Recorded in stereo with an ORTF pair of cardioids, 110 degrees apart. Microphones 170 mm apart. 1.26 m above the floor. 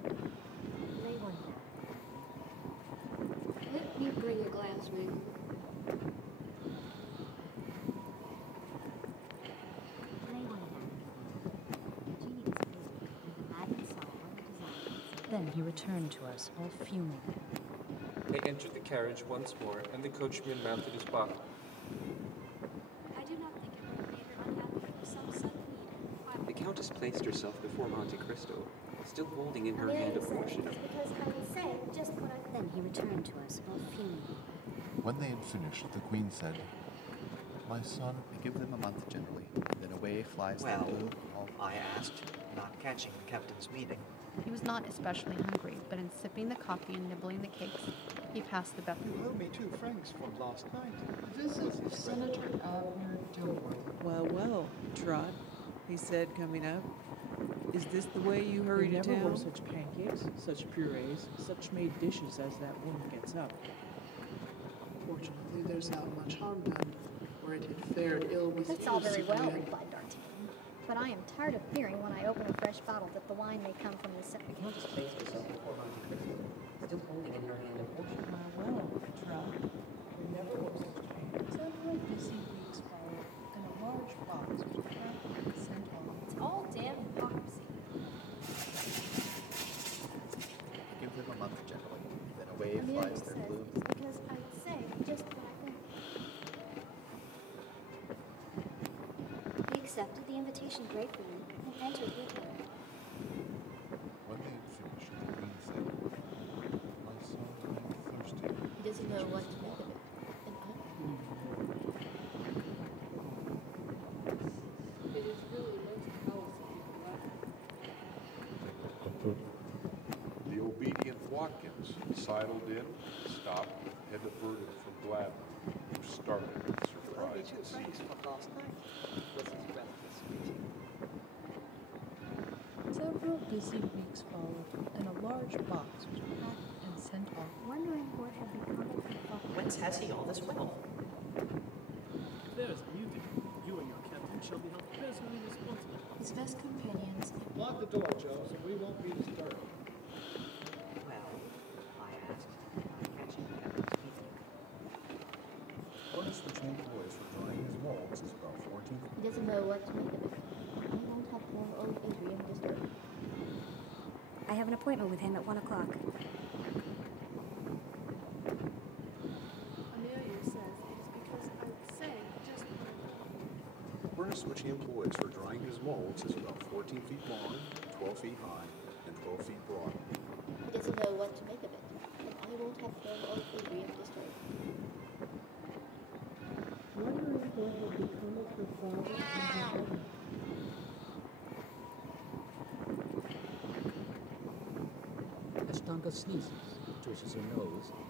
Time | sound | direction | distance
1.0 | a woman speaking | 35° right | 0.7 m
3.7 | a woman speaking | 40° right | 3 m
10.3 | a woman speaking | 30° right | 1.5 m
15.3 | a woman speaking | 5° right | 0.7 m
18.3 | a man speaking | 60° right | 2.5 m
23.1 | a woman speaking | 45° right | 4.5 m
26.5 | a man speaking | 65° right | 2.5 m
29.8 | a woman speaking | 70° right | 8.5 m
32.5 | a woman speaking | 50° right | 1.0 m
35.0 | a man speaking | 25° right | 1.1 m
38.3 | a man speaking | 60° left | 0.5 m
40.6 | a man speaking | 65° right | 2.5 m
44.5 | a woman speaking | 5° left | 0.6 m
49.0 | a man speaking | 60° right | 1.7 m
51.2 | a woman speaking | 50° right | 8.5 m
54.0 | a woman speaking | 70° right | 0.5 m
58.8 | a woman speaking | 65° right | 0.7 m
65.1 | a woman speaking | 65° right | 3.5 m
68.7 | a woman speaking | 70° right | 1.1 m
74.5 | a man speaking | 55° right | 4.5 m
78.3 | a woman speaking | 40° right | 2 m
80.2 | a woman speaking | 70° right | 7 m
81.5 | a woman speaking | 60° right | 6.5 m
86.2 | a woman speaking | 55° right | 6.5 m
88.4 | crumpling | 60° right | 8 m
90.9 | a man speaking | 50° right | 1.9 m
92.8 | a woman speaking | 55° right | 3 m
99.7 | a woman speaking | 65° right | 3 m
104.3 | a man speaking | 40° right | 1.5 m
108.8 | a woman speaking | 40° right | 1.4 m
110.8 | a man speaking | 55° right | 9 m
115.1 | a woman speaking | 35° right | 3 m
118.6 | laughter | 45° right | 0.7 m
120.5 | a man speaking | 70° right | 2 m
127.0 | a man speaking | 65° right | 3.5 m
132.9 | a woman speaking | 35° right | 1.3 m
137.6 | a woman speaking | 10° right | 0.9 m
139.5 | a man speaking | 70° right | 8.5 m
142.4 | a man speaking | 30° right | 1.8 m
146.2 | a woman speaking | 50° right | 5.5 m
147.6 | a man speaking | 45° right | 6.5 m
151.0 | a man speaking | 60° right | 3 m
156.2 | a man speaking | 40° right | 7 m
159.2 | a woman speaking | 70° right | 1.0 m
164.5 | a woman speaking | 70° right | 0.7 m
169.9 | a woman speaking | 55° right | 1.2 m
174.2 | a man speaking | 70° right | 3 m
180.7 | a woman speaking | 35° right | 3 m
186.9 | a woman speaking | 40° right | 5 m
189.0 | a cat meowing | 50° right | 3.5 m
195.7 | a man speaking | 20° right | 0.6 m